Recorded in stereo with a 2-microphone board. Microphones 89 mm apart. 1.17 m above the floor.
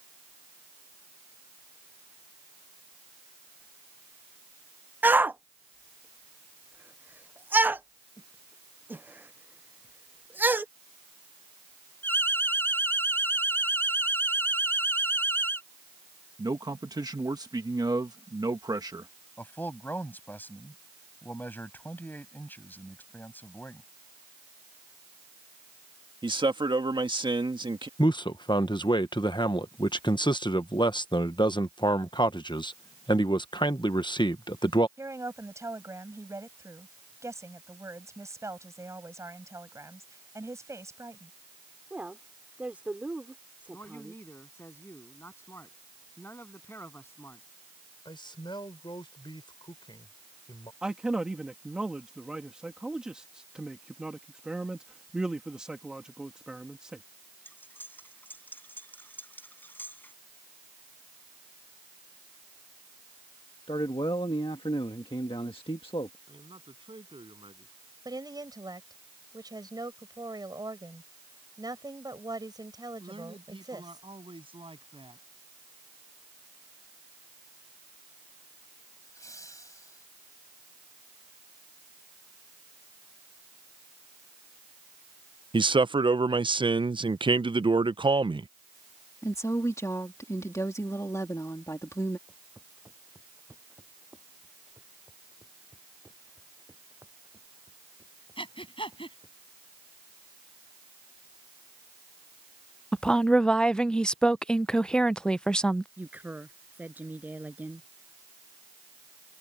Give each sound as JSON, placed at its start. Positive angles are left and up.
{"t": 5.0, "sound": "a shout", "side_deg": -20}
{"t": 12.0, "sound": "an alarm", "side_deg": 25}
{"t": 16.4, "sound": "a man speaking", "side_deg": -50}
{"t": 19.4, "sound": "a man speaking", "side_deg": 20}
{"t": 26.2, "sound": "a man speaking", "side_deg": -65}
{"t": 28.0, "sound": "a man speaking", "side_deg": 60}
{"t": 35.0, "sound": "a woman speaking", "side_deg": -35}
{"t": 41.9, "sound": "a woman speaking", "side_deg": -15}
{"t": 43.7, "sound": "a man speaking", "side_deg": 25}
{"t": 48.0, "sound": "a man speaking", "side_deg": 65}
{"t": 50.8, "sound": "a man speaking", "side_deg": -10}
{"t": 57.5, "sound": "cutlery clinking", "side_deg": 20}
{"t": 63.7, "sound": "a man speaking", "side_deg": 80}
{"t": 66.3, "sound": "a man speaking", "side_deg": -85}
{"t": 68.0, "sound": "a woman speaking", "side_deg": -50}
{"t": 73.0, "sound": "a man speaking", "side_deg": -85}
{"t": 79.0, "sound": "laughter", "side_deg": 35}
{"t": 85.5, "sound": "a man speaking", "side_deg": -70}
{"t": 89.2, "sound": "a woman speaking", "side_deg": 35}
{"t": 92.3, "sound": "footsteps", "side_deg": -25}
{"t": 98.4, "sound": "breathing", "side_deg": 80}
{"t": 102.9, "sound": "a woman speaking", "side_deg": 10}
{"t": 106.0, "sound": "a woman speaking", "side_deg": -20}